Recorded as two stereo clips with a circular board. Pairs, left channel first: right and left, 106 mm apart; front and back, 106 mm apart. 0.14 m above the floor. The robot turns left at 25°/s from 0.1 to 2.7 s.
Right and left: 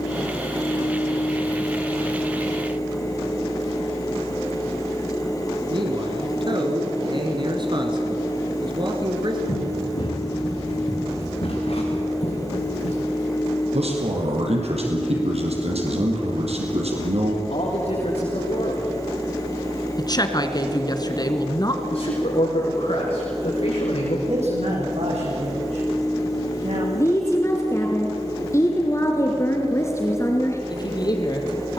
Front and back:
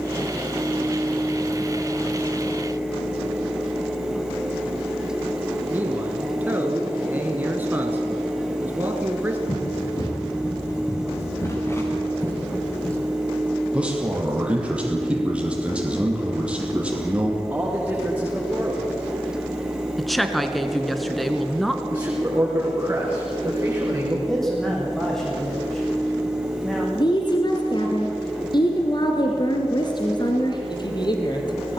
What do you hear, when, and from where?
5.7 s a man speaking: 110° left, 2 m
9.5 s running footsteps: 50° right, 9 m; by 13.1 s 80° right, 5.5 m
13.7 s a man speaking: 100° left, 5 m
17.5 s a man speaking: 105° right, 8.5 m
20.0 s a woman speaking: 90° right, 1.8 m
21.9 s a man speaking: 105° right, 7.5 m
24.3 s a man speaking: 85° left, 7 m
26.9 s a woman speaking: 30° right, 2 m
30.7 s a man speaking: 45° right, 4 m